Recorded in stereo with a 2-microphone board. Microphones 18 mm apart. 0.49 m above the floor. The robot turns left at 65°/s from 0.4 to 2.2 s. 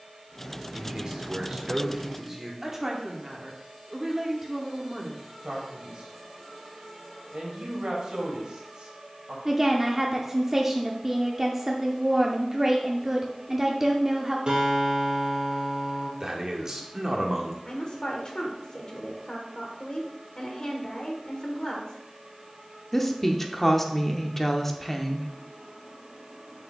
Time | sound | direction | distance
0.7 | a man speaking | 65° right | 1.6 m
2.6 | a woman speaking | 15° right (ahead or behind) | 1.1 m
5.4 | a man speaking | 60° right (ahead or behind) | 3 m
9.4 | a woman speaking | 15° right (ahead or behind) | 0.7 m
14.5 | a guitar | 50° right (ahead or behind) | 2.5 m
16.2 | a man speaking | 30° right (ahead or behind) | 1.2 m
17.6 | a woman speaking | 45° left (ahead or behind) | 1.6 m
22.9 | a woman speaking | 15° left (ahead or behind) | 0.8 m